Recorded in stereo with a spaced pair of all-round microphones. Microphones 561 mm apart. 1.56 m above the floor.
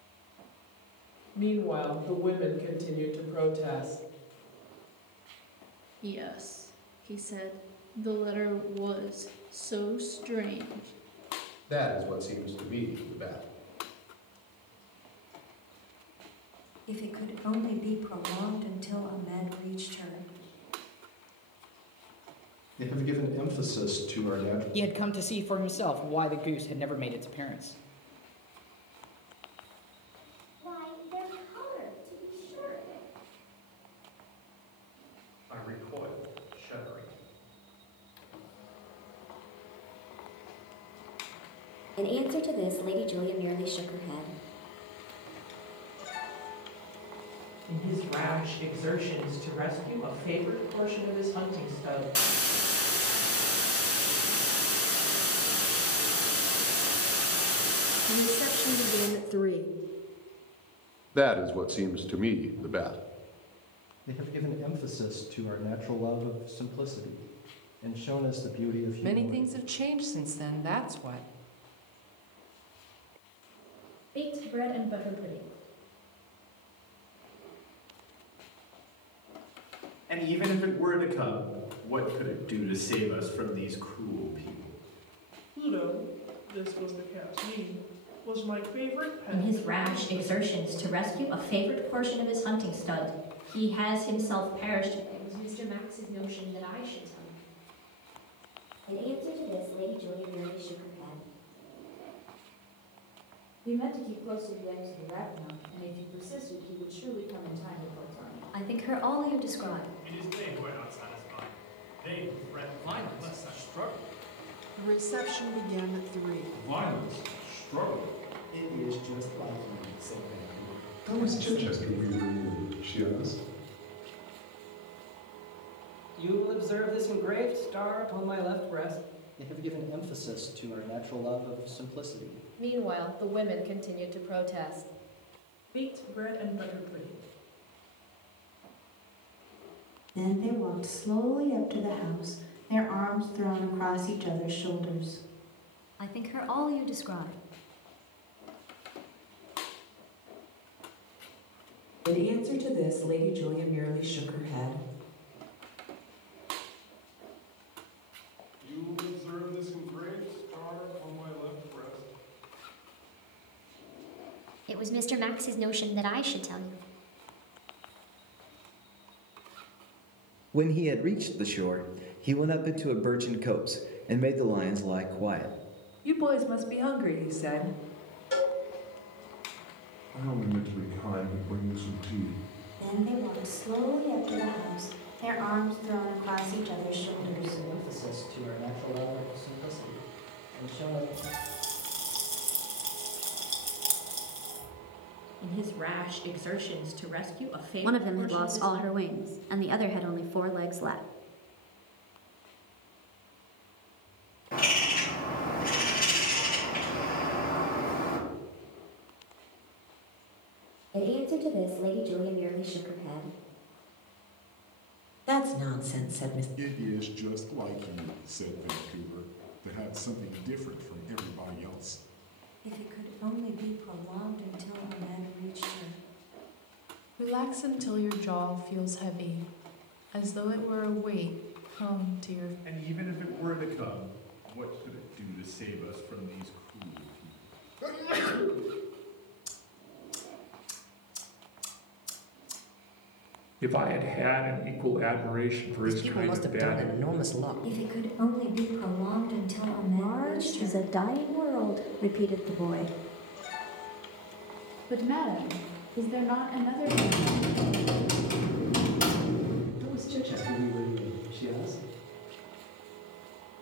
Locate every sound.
1.4 s a woman speaking: 65° left (ahead or behind), 1.8 m
6.0 s a woman speaking: 15° right (ahead or behind), 0.7 m
11.7 s a man speaking: 85° left, 1.6 m
16.9 s a woman speaking: 55° left (ahead or behind), 1.3 m
22.8 s a man speaking: 35° left (ahead or behind), 1.5 m
24.7 s a man speaking: 15° left (ahead or behind), 0.5 m
30.6 s a woman speaking: 50° right (ahead or behind), 2.5 m
35.5 s a man speaking: 80° right, 2.5 m
42.0 s a woman speaking: 10° left (ahead or behind), 1.0 m
47.7 s a woman speaking: 50° right (ahead or behind), 3.5 m
52.1 s a hiss: 25° left (ahead or behind), 1.2 m
58.1 s a woman speaking: 25° left (ahead or behind), 0.6 m
61.1 s a man speaking: 5° right (ahead or behind), 0.6 m
64.1 s a man speaking: 50° left (ahead or behind), 0.7 m
69.0 s a woman speaking: 80° right, 0.7 m
74.2 s a woman speaking: 70° right (ahead or behind), 1.1 m
80.1 s a man speaking: 40° left (ahead or behind), 1.6 m
85.6 s a woman speaking: 10° right (ahead or behind), 1.9 m
89.3 s a woman speaking: 30° right (ahead or behind), 3 m
95.1 s a woman speaking: 5° right (ahead or behind), 2.5 m
98.9 s a woman speaking: 45° right (ahead or behind), 2.5 m
103.7 s a woman speaking: 15° right (ahead or behind), 3.5 m
108.5 s a woman speaking: 80° left, 1.2 m
110.0 s a man speaking: 75° right (ahead or behind), 3 m
112.7 s a man speaking: 35° right (ahead or behind), 1.3 m
114.8 s a woman speaking: 50° right (ahead or behind), 0.7 m
116.5 s a man speaking: 35° left (ahead or behind), 1.0 m
118.5 s a man speaking: 75° right (ahead or behind), 2 m
121.1 s a man speaking: 80° right, 3 m
126.2 s a man speaking: 50° right (ahead or behind), 1.9 m
129.4 s a man speaking: 10° right (ahead or behind), 1.3 m
132.6 s a woman speaking: 65° right (ahead or behind), 1.0 m
135.7 s a woman speaking: 50° left (ahead or behind), 1.0 m
140.2 s a woman speaking: 35° left (ahead or behind), 2.5 m
146.0 s a woman speaking: 35° left (ahead or behind), 0.6 m
152.1 s a woman speaking: 80° left, 1.6 m
158.6 s a man speaking: centre (ahead or behind), 3 m
164.7 s a woman speaking: 45° right (ahead or behind), 0.6 m
170.5 s a man speaking: 15° right (ahead or behind), 0.5 m
176.1 s a woman speaking: 70° left (ahead or behind), 1.0 m
178.3 s a cowbell: 15° left (ahead or behind), 3 m
180.1 s a man speaking: 10° right (ahead or behind), 1.5 m
182.8 s a woman speaking: 75° right (ahead or behind), 2 m
187.2 s a man speaking: 65° right (ahead or behind), 1.2 m
191.1 s a pop: 65° right (ahead or behind), 1.2 m
195.4 s a woman speaking: 25° right (ahead or behind), 0.7 m
197.8 s a woman speaking: 30° right (ahead or behind), 0.5 m
204.5 s a bird: 15° left (ahead or behind), 1.5 m
210.9 s a woman speaking: 55° right (ahead or behind), 0.9 m
215.3 s a woman speaking: 65° left (ahead or behind), 1.1 m
216.6 s a man speaking: 40° right (ahead or behind), 0.9 m
222.6 s a woman speaking: 50° right (ahead or behind), 1.4 m
227.2 s a woman speaking: 85° left, 0.8 m
232.7 s a man speaking: 20° right (ahead or behind), 1.4 m
237.8 s a sneeze: 85° left, 1.1 m
239.5 s ticking: 50° left (ahead or behind), 2 m
243.6 s a man speaking: 20° right (ahead or behind), 1.0 m
245.8 s a man speaking: 55° right (ahead or behind), 0.8 m
247.6 s a woman speaking: 10° left (ahead or behind), 2.5 m
250.0 s a woman speaking: 5° left (ahead or behind), 1.1 m
254.9 s a woman speaking: 15° right (ahead or behind), 1.7 m
256.9 s typing on a keyboard: 15° left (ahead or behind), 1.0 m
259.8 s a man speaking: 55° right (ahead or behind), 3.5 m